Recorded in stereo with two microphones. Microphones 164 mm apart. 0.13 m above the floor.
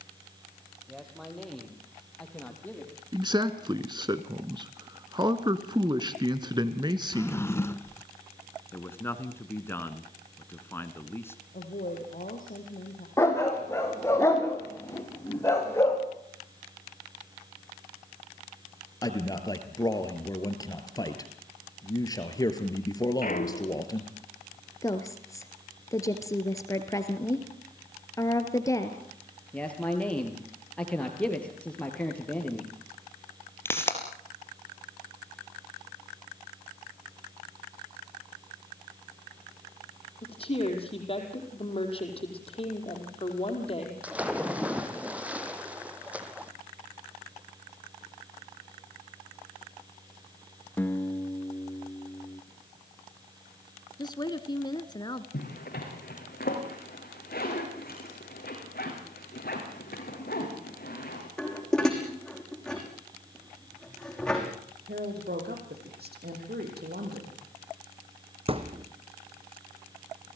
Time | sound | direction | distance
0.9 | a man speaking | 5° right (ahead or behind) | 5 m
3.1 | a man speaking | 25° right (ahead or behind) | 1.6 m
7.1 | a drawer | 15° left (ahead or behind) | 0.7 m
8.7 | a man speaking | 15° left (ahead or behind) | 1.7 m
11.5 | a woman speaking | 55° left (ahead or behind) | 4 m
13.2 | a dog barking | 15° left (ahead or behind) | 6 m
19.0 | a man speaking | 20° left (ahead or behind) | 3 m
23.2 | a clunk | 55° left (ahead or behind) | 1.5 m
24.8 | a woman speaking | 20° left (ahead or behind) | 2.5 m
29.5 | a man speaking | 5° left (ahead or behind) | 4 m
33.6 | a pop | 15° left (ahead or behind) | 3 m
40.2 | a woman speaking | 35° left (ahead or behind) | 5 m
44.0 | a splash | 10° right (ahead or behind) | 2 m
50.8 | a guitar | 10° left (ahead or behind) | 1.2 m
54.0 | a woman speaking | 25° left (ahead or behind) | 1.2 m
55.3 | a zipper | 65° left (ahead or behind) | 7.5 m
61.4 | dishes clattering | 5° left (ahead or behind) | 6 m
64.9 | a woman speaking | 75° right (ahead or behind) | 6 m
68.5 | a thud | 35° right (ahead or behind) | 2 m